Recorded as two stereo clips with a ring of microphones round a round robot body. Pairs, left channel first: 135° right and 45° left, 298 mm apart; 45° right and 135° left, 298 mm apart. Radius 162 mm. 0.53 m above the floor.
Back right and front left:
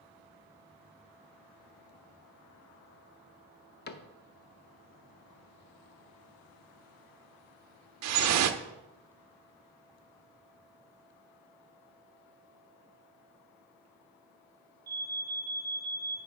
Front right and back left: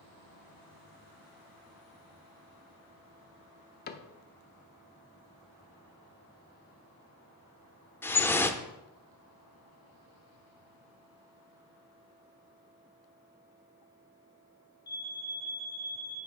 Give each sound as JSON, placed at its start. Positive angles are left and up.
{"t": 3.9, "sound": "a cupboard door", "azimuth_deg": -90, "distance_m": 0.7}
{"t": 8.0, "sound": "dripping", "azimuth_deg": 35, "distance_m": 0.8}
{"t": 14.9, "sound": "an alarm", "azimuth_deg": -25, "distance_m": 1.8}